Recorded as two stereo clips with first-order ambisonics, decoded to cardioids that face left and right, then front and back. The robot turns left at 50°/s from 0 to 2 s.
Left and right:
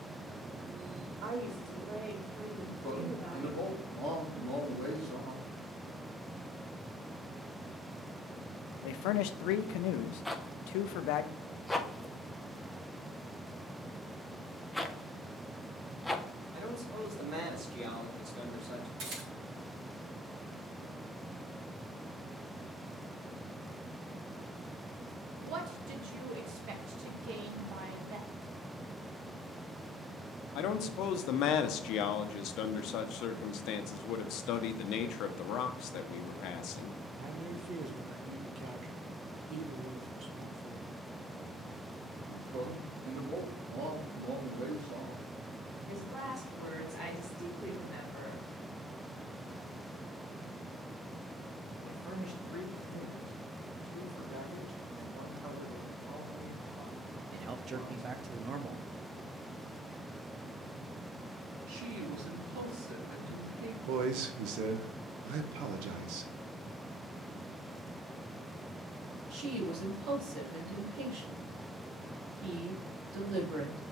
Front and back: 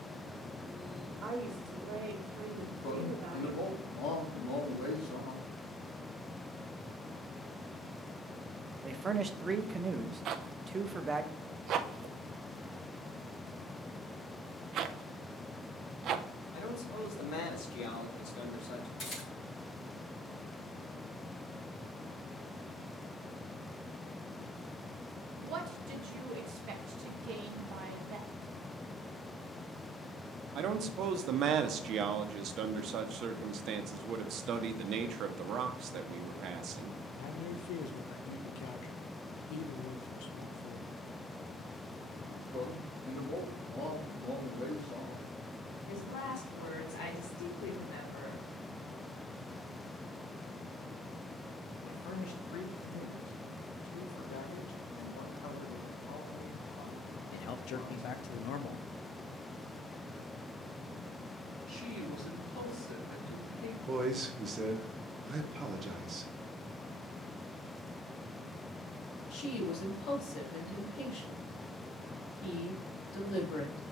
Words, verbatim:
I used to wade through the But pool. in the boat, long, long ways on. They furnished three canoes, two for back. I don't suppose the mast geometry is under such. What did you expect to gain by that? I don't suppose the Mattis geologist under such circumstances would have studied the nature of the rocks that we were passing. How many fears would I need to capture, even with this before? But in the boat, long, long ways on. His last words I distinctly remember. They furnished three canoes, two for baggage, and one covered with all the way on. It helped jerk me back to the normal. She was impulsive and boys, he said, I apologize. She was impulsive and impatient. He, deliberate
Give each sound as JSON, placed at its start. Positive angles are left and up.
{"t": 1.2, "sound": "a woman speaking", "azimuth_deg": -105, "distance_m": 2.0}
{"t": 2.6, "sound": "a man speaking", "azimuth_deg": -30, "distance_m": 4.0}
{"t": 8.8, "sound": "a man speaking", "azimuth_deg": 105, "distance_m": 0.7}
{"t": 10.2, "sound": "a zipper", "azimuth_deg": 175, "distance_m": 0.6}
{"t": 16.5, "sound": "a man speaking", "azimuth_deg": -30, "distance_m": 2.0}
{"t": 19.0, "sound": "a camera shutter", "azimuth_deg": -60, "distance_m": 4.0}
{"t": 25.4, "sound": "a woman speaking", "azimuth_deg": -130, "distance_m": 1.5}
{"t": 30.6, "sound": "a man speaking", "azimuth_deg": 130, "distance_m": 0.8}
{"t": 37.1, "sound": "a man speaking", "azimuth_deg": -30, "distance_m": 0.9}
{"t": 42.3, "sound": "a man speaking", "azimuth_deg": -75, "distance_m": 2.5}
{"t": 45.9, "sound": "a woman speaking", "azimuth_deg": -10, "distance_m": 3.0}
{"t": 51.8, "sound": "a man speaking", "azimuth_deg": -20, "distance_m": 1.9}
{"t": 57.3, "sound": "a man speaking", "azimuth_deg": -30, "distance_m": 0.6}
{"t": 61.7, "sound": "a woman speaking", "azimuth_deg": -75, "distance_m": 3.0}
{"t": 63.9, "sound": "a man speaking", "azimuth_deg": -105, "distance_m": 0.9}
{"t": 69.3, "sound": "a woman speaking", "azimuth_deg": -50, "distance_m": 3.0}